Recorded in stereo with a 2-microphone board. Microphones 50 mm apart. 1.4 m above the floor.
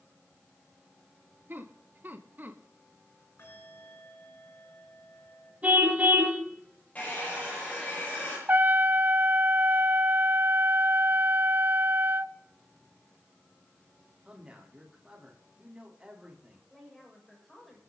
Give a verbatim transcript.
Come now, you're clever. You know everything. Late hour for collard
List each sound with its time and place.
1.5 s laughter: 40° right (ahead or behind), 1.7 m
3.4 s a bell: 55° left (ahead or behind), 9.5 m
5.6 s a car horn: 30° right (ahead or behind), 4.5 m
7.0 s a hair dryer: 30° left (ahead or behind), 8 m
8.5 s a trumpet: 40° right (ahead or behind), 0.7 m
14.2 s a man speaking: 15° right (ahead or behind), 3.5 m
16.7 s a woman speaking: 5° left (ahead or behind), 7 m